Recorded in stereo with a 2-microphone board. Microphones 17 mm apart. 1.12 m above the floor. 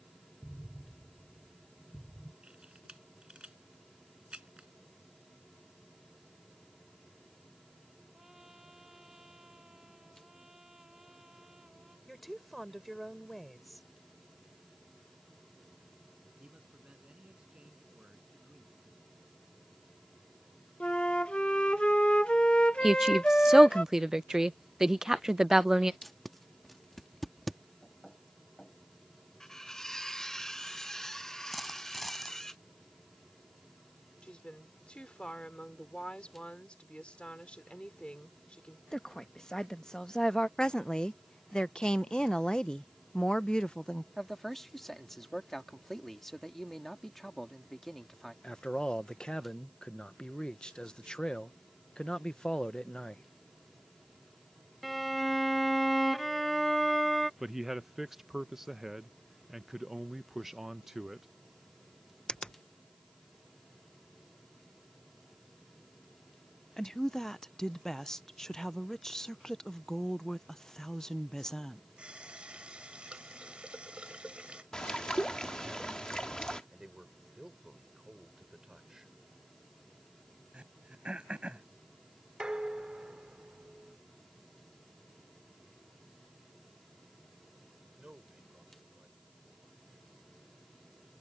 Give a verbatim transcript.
You're too fond of your own ways. He must prevent any exchange of words between them. He achieved so complete a victory that he captured the Babylonian. She's been too far among the wise ones to be astonished at anything she can. They're quite beside themselves. I have our presently. There came in a lady, more beautiful than... Have the first few sentences worked out completely so that you may not be troubled in the beginning to find... After all, the cabin could not be reached, as the trail could not be followed at night. But he had a fixed purpose ahead, and could only push on to it. And who that did best should have a rich circlet of gold worth a thousand bezants. And they were filthily cold to the touch.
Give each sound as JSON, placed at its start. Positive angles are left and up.
{"t": 0.4, "sound": "an explosion", "side_deg": 55}
{"t": 2.4, "sound": "a camera shutter", "side_deg": -65}
{"t": 8.1, "sound": "a trumpet", "side_deg": -20}
{"t": 12.1, "sound": "a woman speaking", "side_deg": 5}
{"t": 16.4, "sound": "a man speaking", "side_deg": -65}
{"t": 20.8, "sound": "a flute", "side_deg": 80}
{"t": 22.8, "sound": "a woman speaking", "side_deg": -30}
{"t": 26.0, "sound": "tape being pulled", "side_deg": 10}
{"t": 27.8, "sound": "knocking", "side_deg": 50}
{"t": 29.4, "sound": "cutlery clinking", "side_deg": 30}
{"t": 31.5, "sound": "a dropped coin", "side_deg": 5}
{"t": 34.2, "sound": "a woman speaking", "side_deg": 75}
{"t": 38.9, "sound": "a woman speaking", "side_deg": 35}
{"t": 40.6, "sound": "a woman speaking", "side_deg": 45}
{"t": 44.2, "sound": "a man speaking", "side_deg": 15}
{"t": 48.4, "sound": "a man speaking", "side_deg": 45}
{"t": 54.8, "sound": "a violin", "side_deg": 5}
{"t": 57.4, "sound": "a man speaking", "side_deg": -20}
{"t": 62.3, "sound": "a finger snap", "side_deg": 55}
{"t": 66.8, "sound": "a woman speaking", "side_deg": 25}
{"t": 72.0, "sound": "a running tap", "side_deg": -70}
{"t": 74.7, "sound": "a bird", "side_deg": 50}
{"t": 76.7, "sound": "a man speaking", "side_deg": -25}
{"t": 80.5, "sound": "throat clearing", "side_deg": -70}
{"t": 82.4, "sound": "dishes clattering", "side_deg": -50}
{"t": 88.0, "sound": "a man speaking", "side_deg": -80}